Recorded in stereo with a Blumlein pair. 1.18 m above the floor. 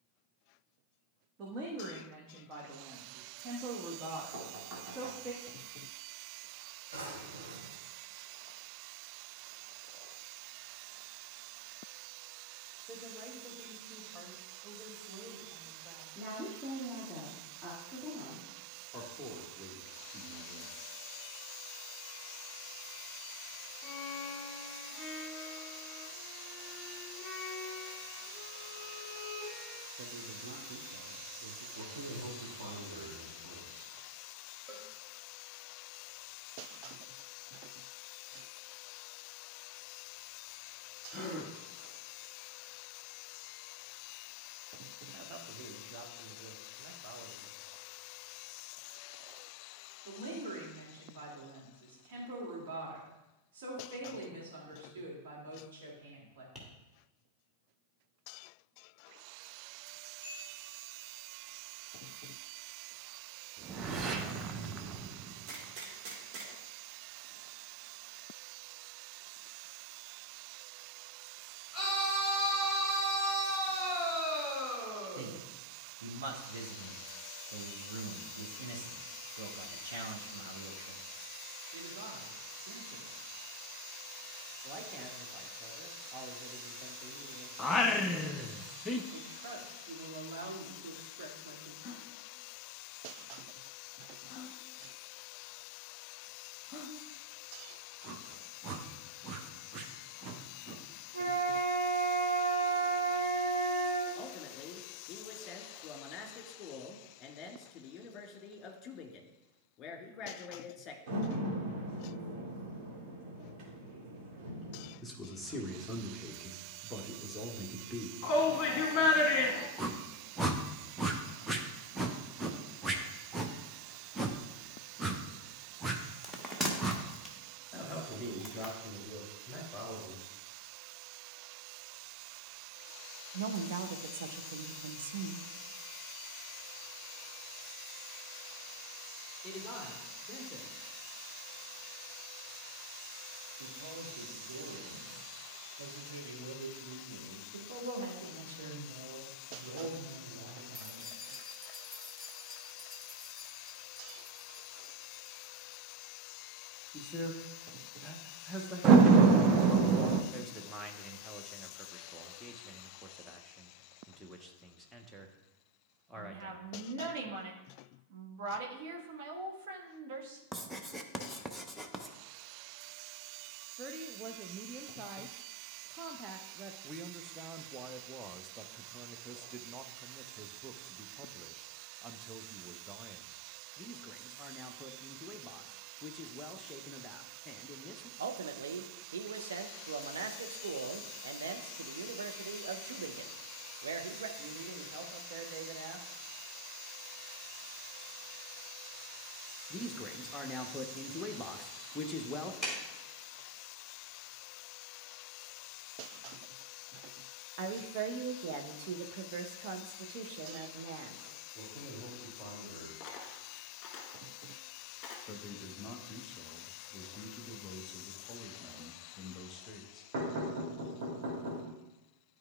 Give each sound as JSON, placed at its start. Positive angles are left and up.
{"t": 1.4, "sound": "a woman speaking", "azimuth_deg": -30, "distance_m": 1.3}
{"t": 4.3, "sound": "knocking", "azimuth_deg": -35, "distance_m": 2.5}
{"t": 6.9, "sound": "a drawer", "azimuth_deg": -65, "distance_m": 2.5}
{"t": 12.9, "sound": "a woman speaking", "azimuth_deg": -15, "distance_m": 2.0}
{"t": 16.1, "sound": "a woman speaking", "azimuth_deg": -20, "distance_m": 2.0}
{"t": 18.9, "sound": "a man speaking", "azimuth_deg": -10, "distance_m": 1.7}
{"t": 23.8, "sound": "a violin", "azimuth_deg": 15, "distance_m": 1.6}
{"t": 30.0, "sound": "a man speaking", "azimuth_deg": -60, "distance_m": 0.8}
{"t": 31.8, "sound": "a man speaking", "azimuth_deg": -60, "distance_m": 2.5}
{"t": 34.7, "sound": "a cowbell", "azimuth_deg": -20, "distance_m": 1.6}
{"t": 41.1, "sound": "a gasp", "azimuth_deg": 15, "distance_m": 1.9}
{"t": 45.1, "sound": "a man speaking", "azimuth_deg": -45, "distance_m": 1.2}
{"t": 50.0, "sound": "a woman speaking", "azimuth_deg": -55, "distance_m": 2.5}
{"t": 56.5, "sound": "tapping", "azimuth_deg": -10, "distance_m": 2.5}
{"t": 60.2, "sound": "a chime", "azimuth_deg": -70, "distance_m": 3.0}
{"t": 63.6, "sound": "a whoosh", "azimuth_deg": -25, "distance_m": 0.7}
{"t": 65.5, "sound": "a gunshot", "azimuth_deg": -35, "distance_m": 1.6}
{"t": 71.7, "sound": "a scream", "azimuth_deg": 0, "distance_m": 3.5}
{"t": 75.2, "sound": "a man speaking", "azimuth_deg": -65, "distance_m": 1.0}
{"t": 81.7, "sound": "a man speaking", "azimuth_deg": -55, "distance_m": 1.5}
{"t": 84.6, "sound": "a man speaking", "azimuth_deg": -20, "distance_m": 1.7}
{"t": 87.6, "sound": "singing", "azimuth_deg": 15, "distance_m": 0.6}
{"t": 89.1, "sound": "a woman speaking", "azimuth_deg": -50, "distance_m": 2.0}
{"t": 91.8, "sound": "a gasp", "azimuth_deg": 35, "distance_m": 0.9}
{"t": 98.0, "sound": "a whoosh", "azimuth_deg": -35, "distance_m": 0.9}
{"t": 101.1, "sound": "a flute", "azimuth_deg": -65, "distance_m": 2.0}
{"t": 104.2, "sound": "a man speaking", "azimuth_deg": 30, "distance_m": 1.8}
{"t": 111.1, "sound": "a door slam", "azimuth_deg": -45, "distance_m": 2.0}
{"t": 115.0, "sound": "a man speaking", "azimuth_deg": 0, "distance_m": 1.4}
{"t": 118.2, "sound": "a shout", "azimuth_deg": 30, "distance_m": 1.6}
{"t": 119.8, "sound": "a whoosh", "azimuth_deg": -10, "distance_m": 0.8}
{"t": 126.2, "sound": "a bell", "azimuth_deg": 0, "distance_m": 1.1}
{"t": 127.7, "sound": "a man speaking", "azimuth_deg": 5, "distance_m": 3.5}
{"t": 133.3, "sound": "a woman speaking", "azimuth_deg": -60, "distance_m": 0.6}
{"t": 139.4, "sound": "a man speaking", "azimuth_deg": 0, "distance_m": 1.7}
{"t": 143.6, "sound": "a man speaking", "azimuth_deg": -65, "distance_m": 1.7}
{"t": 147.5, "sound": "a man speaking", "azimuth_deg": -70, "distance_m": 1.6}
{"t": 150.8, "sound": "keys jangling", "azimuth_deg": 0, "distance_m": 0.8}
{"t": 156.9, "sound": "a man speaking", "azimuth_deg": -10, "distance_m": 1.1}
{"t": 158.8, "sound": "a door slam", "azimuth_deg": -35, "distance_m": 0.8}
{"t": 160.3, "sound": "a man speaking", "azimuth_deg": -10, "distance_m": 1.0}
{"t": 166.2, "sound": "a woman speaking", "azimuth_deg": -50, "distance_m": 1.3}
{"t": 170.5, "sound": "writing", "azimuth_deg": -5, "distance_m": 0.7}
{"t": 173.8, "sound": "a woman speaking", "azimuth_deg": -25, "distance_m": 0.6}
{"t": 176.8, "sound": "a man speaking", "azimuth_deg": -15, "distance_m": 0.7}
{"t": 183.8, "sound": "a man speaking", "azimuth_deg": 10, "distance_m": 0.7}
{"t": 188.2, "sound": "a man speaking", "azimuth_deg": -65, "distance_m": 0.6}
{"t": 194.4, "sound": "a man speaking", "azimuth_deg": -50, "distance_m": 1.2}
{"t": 199.7, "sound": "a man speaking", "azimuth_deg": 10, "distance_m": 0.9}
{"t": 202.6, "sound": "a clap", "azimuth_deg": -10, "distance_m": 3.5}
{"t": 207.6, "sound": "a woman speaking", "azimuth_deg": -50, "distance_m": 0.8}
{"t": 211.6, "sound": "a man speaking", "azimuth_deg": -20, "distance_m": 2.5}
{"t": 213.0, "sound": "a dropped coin", "azimuth_deg": 35, "distance_m": 1.4}
{"t": 215.3, "sound": "a man speaking", "azimuth_deg": 30, "distance_m": 1.1}
{"t": 220.1, "sound": "knocking", "azimuth_deg": -50, "distance_m": 2.5}